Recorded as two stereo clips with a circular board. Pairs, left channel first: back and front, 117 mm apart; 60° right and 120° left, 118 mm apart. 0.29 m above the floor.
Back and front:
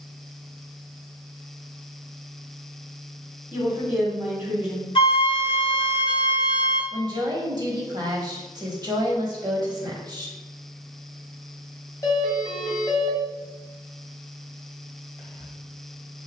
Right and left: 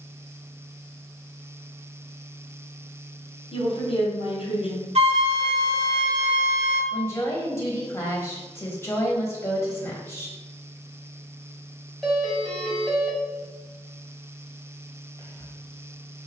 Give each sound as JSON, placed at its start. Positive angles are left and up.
{"t": 3.5, "sound": "a woman speaking", "azimuth_deg": -60, "distance_m": 2.0}
{"t": 5.0, "sound": "a flute", "azimuth_deg": 145, "distance_m": 1.0}
{"t": 6.9, "sound": "a woman speaking", "azimuth_deg": -10, "distance_m": 1.2}
{"t": 12.0, "sound": "a doorbell", "azimuth_deg": -155, "distance_m": 1.8}
{"t": 15.2, "sound": "whispering", "azimuth_deg": -100, "distance_m": 1.7}